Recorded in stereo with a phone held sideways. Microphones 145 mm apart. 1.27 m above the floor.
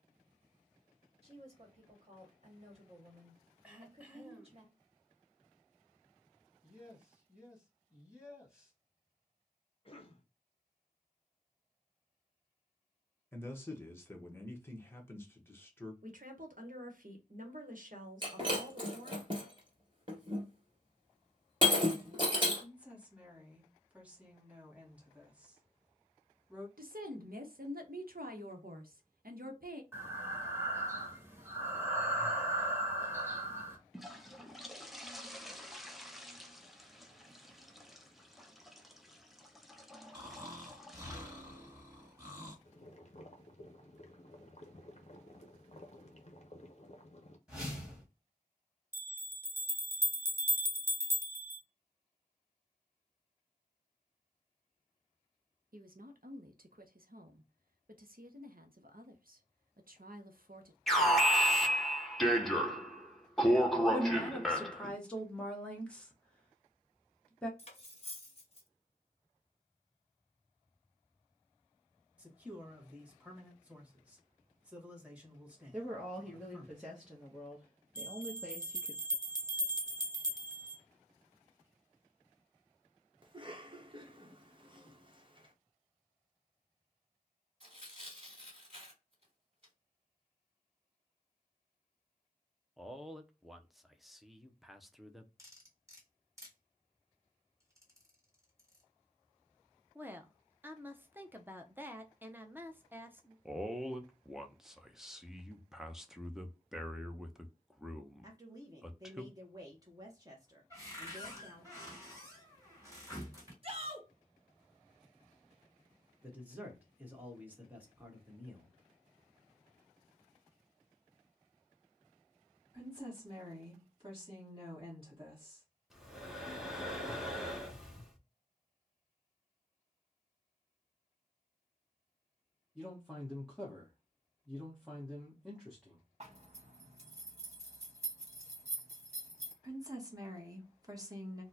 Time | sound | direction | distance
1.2 | a woman speaking | 45° right (ahead or behind) | 1.8 m
3.6 | throat clearing | 10° right (ahead or behind) | 1.2 m
6.6 | a man speaking | 5° right (ahead or behind) | 1.8 m
9.8 | a cough | 40° left (ahead or behind) | 0.9 m
13.3 | a man speaking | 15° left (ahead or behind) | 1.0 m
16.0 | a woman speaking | 65° right (ahead or behind) | 0.9 m
18.2 | breaking glass | 35° right (ahead or behind) | 1.7 m
22.6 | a woman speaking | 10° right (ahead or behind) | 1.2 m
26.8 | a woman speaking | 85° right | 0.8 m
29.9 | breathing | 15° right (ahead or behind) | 1.0 m
33.9 | a toilet flushing | centre (ahead or behind) | 0.5 m
40.1 | snoring | 20° right (ahead or behind) | 1.8 m
42.6 | boiling | 50° left (ahead or behind) | 0.7 m
47.5 | a whoosh | 5° right (ahead or behind) | 1.7 m
48.9 | a bell | 15° right (ahead or behind) | 0.5 m
55.7 | a woman speaking | 80° right | 0.6 m
60.9 | an alarm | centre (ahead or behind) | 0.8 m
63.9 | a woman speaking | 10° left (ahead or behind) | 1.2 m
67.6 | cutlery clinking | 45° left (ahead or behind) | 0.8 m
72.2 | a man speaking | 10° right (ahead or behind) | 1.5 m
75.7 | a woman speaking | 5° right (ahead or behind) | 0.8 m
78.0 | a bell | 30° left (ahead or behind) | 0.8 m
83.2 | a cough | 35° right (ahead or behind) | 1.0 m
87.6 | tearing paper | 45° right (ahead or behind) | 2 m
92.8 | a man speaking | centre (ahead or behind) | 0.5 m
95.4 | cutlery clinking | 20° right (ahead or behind) | 1.6 m
100.0 | a woman speaking | 15° right (ahead or behind) | 0.6 m
103.5 | a man speaking | 5° right (ahead or behind) | 0.6 m
108.2 | a woman speaking | 25° right (ahead or behind) | 0.7 m
110.7 | a cupboard door | 20° right (ahead or behind) | 1.9 m
113.6 | a shout | 40° right (ahead or behind) | 1.3 m
116.2 | a man speaking | 10° right (ahead or behind) | 1.3 m
122.7 | a woman speaking | 35° right (ahead or behind) | 1.4 m
125.9 | breathing | 5° right (ahead or behind) | 0.8 m
132.8 | a man speaking | centre (ahead or behind) | 1.2 m
136.2 | a zipper | 45° right (ahead or behind) | 1.2 m
139.6 | a woman speaking | 25° right (ahead or behind) | 1.0 m